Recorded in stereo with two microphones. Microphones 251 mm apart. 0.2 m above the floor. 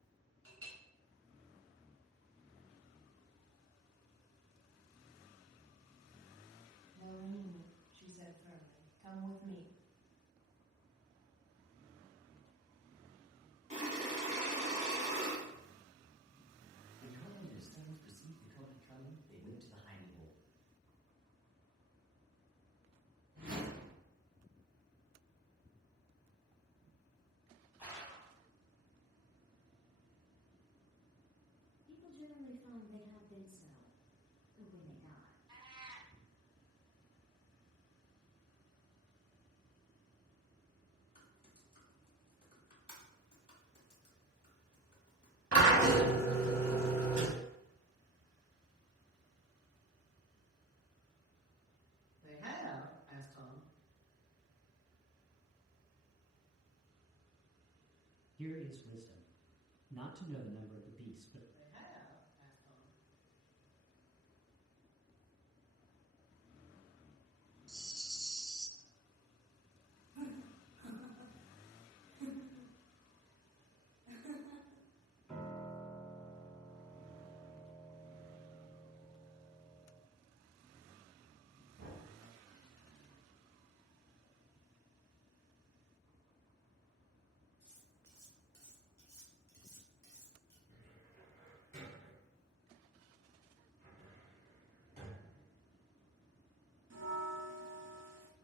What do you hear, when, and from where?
0.5 s a clink: 60° right (ahead or behind), 1.3 m
7.0 s a woman speaking: 25° right (ahead or behind), 1.0 m
13.7 s breathing: 25° right (ahead or behind), 1.3 m
17.0 s a man speaking: centre (ahead or behind), 1.5 m
23.4 s a whoosh: 45° right (ahead or behind), 1.9 m
27.8 s a gunshot: 5° right (ahead or behind), 1.7 m
31.9 s a woman speaking: 20° right (ahead or behind), 1.6 m
35.5 s a cat meowing: 15° right (ahead or behind), 0.5 m
41.1 s typing on a keyboard: 20° left (ahead or behind), 1.3 m
45.5 s a drill: 70° right (ahead or behind), 1.8 m
52.2 s a man speaking: 30° right (ahead or behind), 1.9 m
58.4 s a man speaking: centre (ahead or behind), 1.4 m
61.5 s a man speaking: 25° right (ahead or behind), 1.1 m
67.7 s a rattle: centre (ahead or behind), 0.8 m
70.2 s laughter: 25° right (ahead or behind), 1.6 m
75.3 s a piano: centre (ahead or behind), 0.8 m
81.8 s knocking: 45° right (ahead or behind), 1.0 m
87.6 s cutlery clinking: 40° right (ahead or behind), 1.6 m
90.7 s a cupboard door: 30° right (ahead or behind), 1.5 m
96.9 s a bell: 70° right (ahead or behind), 0.5 m